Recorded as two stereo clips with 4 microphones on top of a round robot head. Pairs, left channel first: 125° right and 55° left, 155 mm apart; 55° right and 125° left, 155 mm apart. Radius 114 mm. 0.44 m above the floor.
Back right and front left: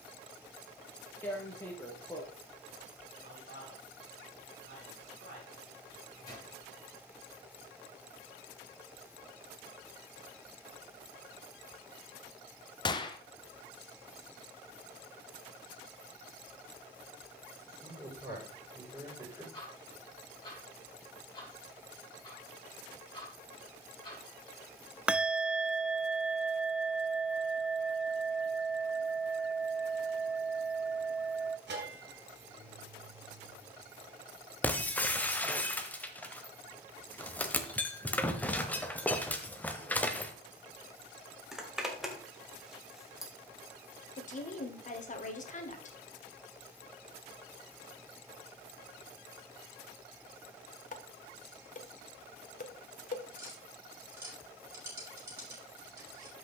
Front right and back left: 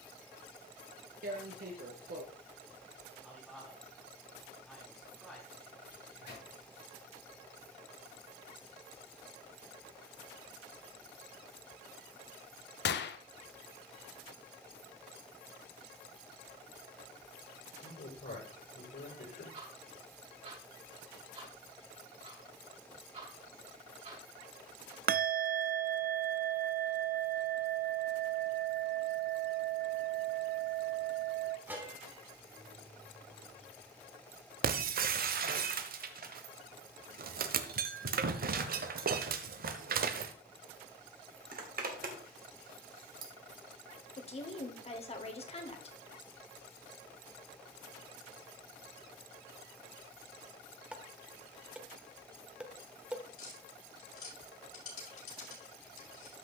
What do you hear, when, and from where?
1.2 s tearing paper: 155° left, 1.8 m
3.2 s a man speaking: 35° left, 3 m
5.9 s a microwave: 60° right, 6 m
12.8 s a gunshot: 65° right, 0.7 m
17.8 s a man speaking: 20° right, 7.5 m
19.5 s ticking: 170° left, 3.5 m
25.1 s a bell: 135° left, 0.6 m
31.7 s a bell: 45° left, 1.8 m
34.6 s breaking glass: 155° left, 0.9 m
41.5 s a zipper: 140° left, 2 m
44.2 s a woman speaking: 100° right, 1.8 m
50.9 s dishes clattering: 150° right, 1.0 m
53.4 s tapping: 20° right, 7.5 m